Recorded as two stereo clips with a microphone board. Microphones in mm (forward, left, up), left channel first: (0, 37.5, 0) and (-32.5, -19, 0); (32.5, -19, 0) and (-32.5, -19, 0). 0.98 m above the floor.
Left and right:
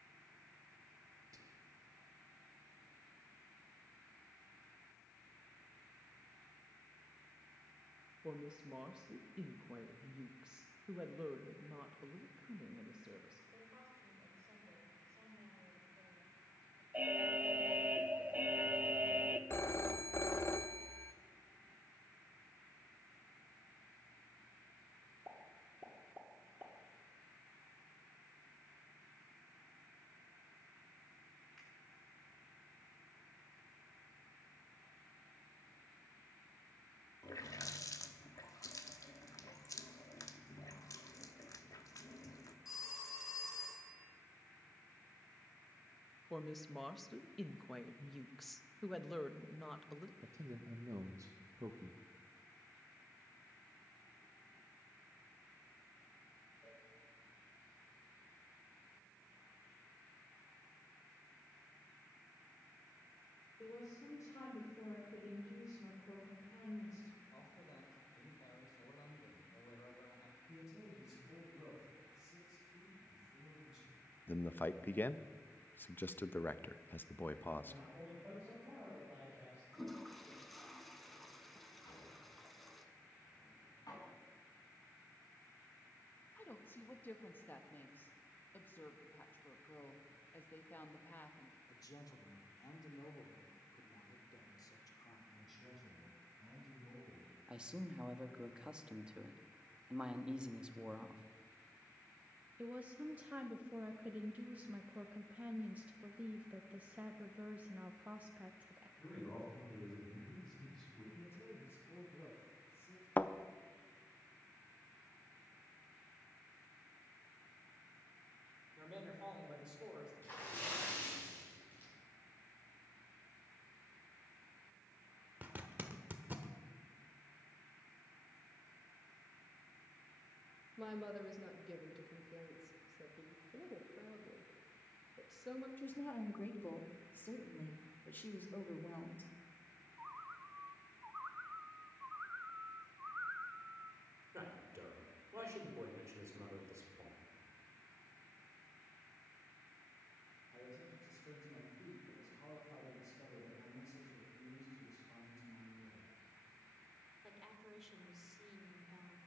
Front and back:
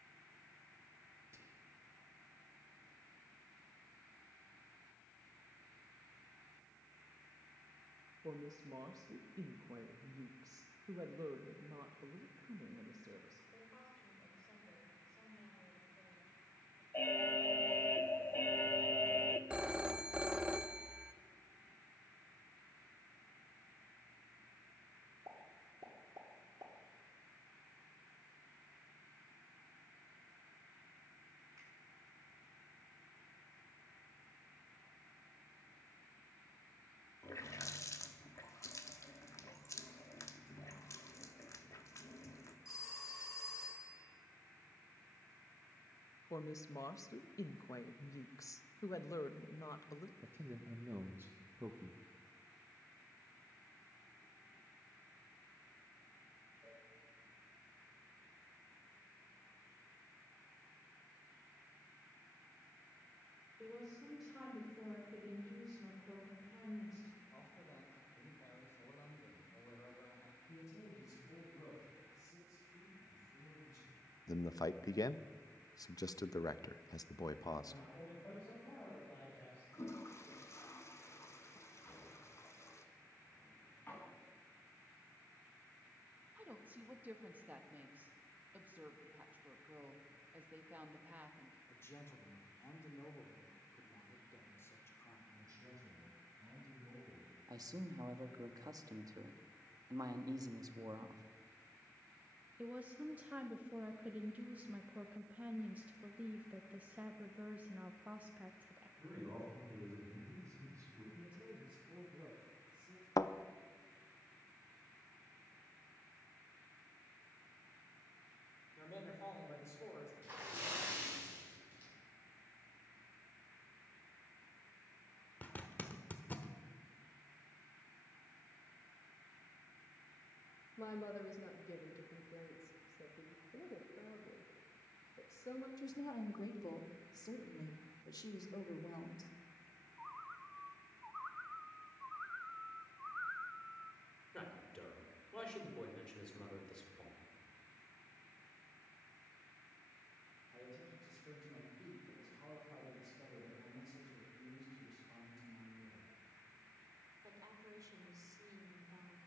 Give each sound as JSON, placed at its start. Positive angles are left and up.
{"t": 1.3, "sound": "whispering", "azimuth_deg": -140, "distance_m": 1.6}
{"t": 8.2, "sound": "a woman speaking", "azimuth_deg": 165, "distance_m": 0.8}
{"t": 13.5, "sound": "a woman speaking", "azimuth_deg": -75, "distance_m": 4.5}
{"t": 16.9, "sound": "an alarm", "azimuth_deg": -55, "distance_m": 0.7}
{"t": 19.5, "sound": "a phone ringing", "azimuth_deg": 110, "distance_m": 0.5}
{"t": 25.3, "sound": "a pop", "azimuth_deg": 175, "distance_m": 2.0}
{"t": 31.6, "sound": "a finger snap", "azimuth_deg": 145, "distance_m": 8.5}
{"t": 37.2, "sound": "a running tap", "azimuth_deg": 35, "distance_m": 1.0}
{"t": 42.6, "sound": "a phone ringing", "azimuth_deg": -35, "distance_m": 5.5}
{"t": 46.3, "sound": "a woman speaking", "azimuth_deg": -30, "distance_m": 0.8}
{"t": 50.2, "sound": "a man speaking", "azimuth_deg": -135, "distance_m": 0.8}
{"t": 56.6, "sound": "a cowbell", "azimuth_deg": 135, "distance_m": 6.0}
{"t": 63.6, "sound": "a woman speaking", "azimuth_deg": 90, "distance_m": 3.0}
{"t": 67.3, "sound": "a man speaking", "azimuth_deg": 50, "distance_m": 3.5}
{"t": 70.5, "sound": "a man speaking", "azimuth_deg": -40, "distance_m": 9.0}
{"t": 74.3, "sound": "a man speaking", "azimuth_deg": 5, "distance_m": 0.6}
{"t": 77.6, "sound": "a man speaking", "azimuth_deg": -50, "distance_m": 7.5}
{"t": 79.7, "sound": "a toilet flushing", "azimuth_deg": -30, "distance_m": 1.4}
{"t": 81.8, "sound": "a drawer", "azimuth_deg": 55, "distance_m": 5.0}
{"t": 86.4, "sound": "a woman speaking", "azimuth_deg": 120, "distance_m": 1.4}
{"t": 91.7, "sound": "a man speaking", "azimuth_deg": 50, "distance_m": 2.0}
{"t": 95.3, "sound": "a man speaking", "azimuth_deg": 150, "distance_m": 7.5}
{"t": 97.5, "sound": "a man speaking", "azimuth_deg": 165, "distance_m": 1.2}
{"t": 102.6, "sound": "a woman speaking", "azimuth_deg": -150, "distance_m": 0.9}
{"t": 109.0, "sound": "a man speaking", "azimuth_deg": 140, "distance_m": 9.0}
{"t": 111.1, "sound": "a man speaking", "azimuth_deg": 110, "distance_m": 8.0}
{"t": 113.2, "sound": "a thud", "azimuth_deg": 5, "distance_m": 0.5}
{"t": 118.8, "sound": "a man speaking", "azimuth_deg": -45, "distance_m": 4.0}
{"t": 120.2, "sound": "a splash", "azimuth_deg": 120, "distance_m": 5.0}
{"t": 125.4, "sound": "a zipper", "azimuth_deg": -60, "distance_m": 1.1}
{"t": 130.8, "sound": "a woman speaking", "azimuth_deg": -35, "distance_m": 1.3}
{"t": 135.8, "sound": "a woman speaking", "azimuth_deg": 0, "distance_m": 1.5}
{"t": 140.0, "sound": "a bird", "azimuth_deg": -95, "distance_m": 0.6}
{"t": 144.3, "sound": "a man speaking", "azimuth_deg": -75, "distance_m": 3.5}
{"t": 150.5, "sound": "a man speaking", "azimuth_deg": 90, "distance_m": 4.0}
{"t": 157.2, "sound": "a woman speaking", "azimuth_deg": 155, "distance_m": 2.5}